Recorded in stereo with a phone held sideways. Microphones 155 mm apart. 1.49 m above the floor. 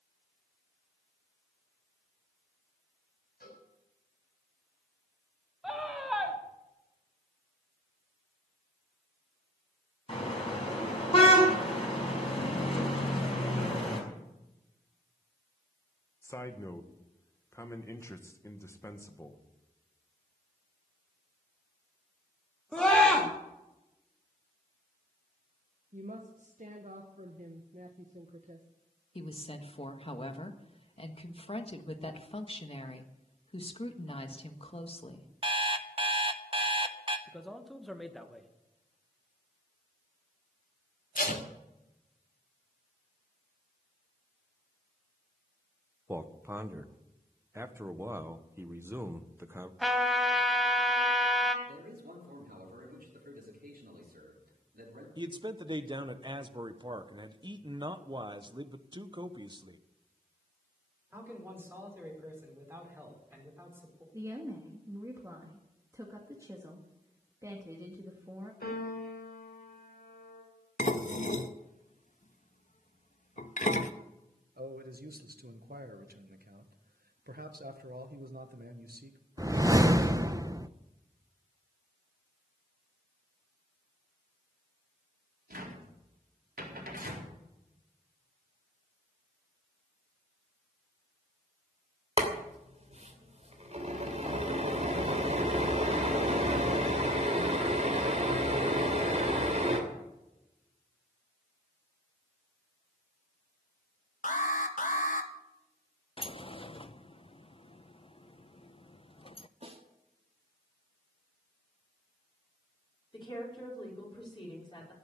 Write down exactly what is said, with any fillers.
Side note, common interests indispensable. You must stand off from him, Matthew Syncretis. He was sent for, however, and confronted with that functionary, who scrutinized him closely. Because all tubes are made that way. Falk pondered. After a while, he resumed the conversation. There is one form, however, in which the fruit is occasionally served. That he had spent the day down at Asbury Park and had eaten not wisely, but too copiously. How can one solitary person, without help and without support... The young man, in reply, took up the chisel, bent it into the form... Oh, it is useless to inquire, returned the Count. Perhaps, after all, he was not the man you seek. The character of legal proceedings at the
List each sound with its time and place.
3.4 s a cowbell: 80° left, 8.5 m
5.6 s a scream: centre (ahead or behind), 3 m
10.1 s a car horn: 40° left (ahead or behind), 5 m
16.2 s a man speaking: 15° left (ahead or behind), 1.4 m
22.7 s a scream: 5° left (ahead or behind), 3 m
25.9 s a woman speaking: 55° right (ahead or behind), 1.3 m
29.1 s a woman speaking: 40° left (ahead or behind), 1.4 m
35.4 s an alarm clock: 35° right (ahead or behind), 1.1 m
37.3 s a man speaking: centre (ahead or behind), 1.5 m
41.1 s tape being pulled: 65° left (ahead or behind), 2 m
46.1 s a man speaking: 15° right (ahead or behind), 1.1 m
49.8 s a trumpet: centre (ahead or behind), 1.8 m
51.6 s a man speaking: 75° right (ahead or behind), 4.5 m
55.2 s a man speaking: 30° right (ahead or behind), 1.0 m
61.1 s a man speaking: 15° right (ahead or behind), 5 m
64.1 s a woman speaking: 20° right (ahead or behind), 1.9 m
68.6 s a piano: 80° left, 4 m
70.8 s dishes clattering: 55° left (ahead or behind), 1.1 m
74.6 s a man speaking: 80° right, 1.6 m
79.4 s a whoosh: 20° right (ahead or behind), 0.6 m
85.5 s a cupboard door: 75° right (ahead or behind), 4.5 m
92.2 s boiling: 45° right (ahead or behind), 2.5 m
104.2 s an alarm: 55° left (ahead or behind), 1.5 m
106.2 s a sliding door: 35° left (ahead or behind), 0.6 m
109.6 s a snare drum: 40° right (ahead or behind), 1.8 m
113.1 s a woman speaking: 30° left (ahead or behind), 5 m